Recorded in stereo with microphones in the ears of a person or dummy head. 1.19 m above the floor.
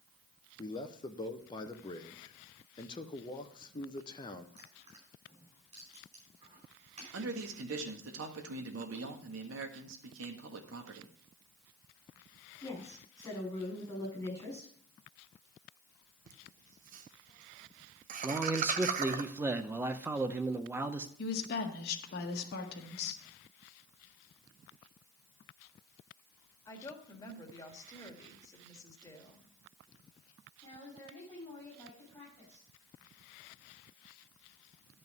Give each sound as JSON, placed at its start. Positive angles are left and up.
{"t": 0.6, "sound": "a man speaking", "side_deg": 25, "distance_m": 0.6}
{"t": 4.6, "sound": "crushing", "side_deg": -30, "distance_m": 5.0}
{"t": 7.1, "sound": "a man speaking", "side_deg": -70, "distance_m": 1.4}
{"t": 12.6, "sound": "a woman speaking", "side_deg": 20, "distance_m": 7.5}
{"t": 16.3, "sound": "laughter", "side_deg": -45, "distance_m": 0.7}
{"t": 18.2, "sound": "a man speaking", "side_deg": -15, "distance_m": 0.6}
{"t": 21.2, "sound": "a woman speaking", "side_deg": 55, "distance_m": 1.7}
{"t": 26.7, "sound": "a woman speaking", "side_deg": 15, "distance_m": 1.6}
{"t": 30.6, "sound": "a woman speaking", "side_deg": 20, "distance_m": 6.5}